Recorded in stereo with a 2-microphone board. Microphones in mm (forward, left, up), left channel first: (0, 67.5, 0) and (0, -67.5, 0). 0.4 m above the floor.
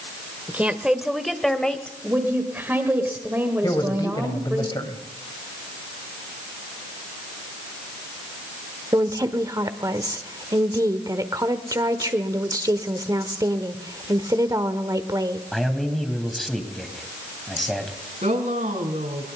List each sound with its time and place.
0.5 s a woman speaking: 15° right (ahead or behind), 1.1 m; by 1.9 s 10° left (ahead or behind), 1.6 m
2.0 s a woman speaking: 15° right (ahead or behind), 1.9 m
3.6 s a man speaking: 30° left (ahead or behind), 2.5 m
8.9 s a woman speaking: 25° right (ahead or behind), 1.2 m
15.5 s a man speaking: centre (ahead or behind), 2.5 m
18.2 s a woman speaking: 75° right (ahead or behind), 3 m